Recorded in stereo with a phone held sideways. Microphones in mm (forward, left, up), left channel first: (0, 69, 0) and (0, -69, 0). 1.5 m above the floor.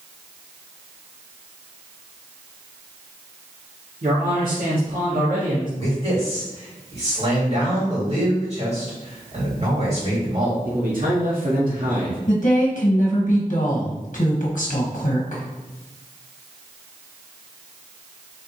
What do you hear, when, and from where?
4.0 s a man speaking: 75° right (ahead or behind), 1.3 m
5.8 s a man speaking: 50° right (ahead or behind), 2 m
10.7 s a man speaking: 80° right, 1.0 m
12.3 s a woman speaking: 65° left (ahead or behind), 1.1 m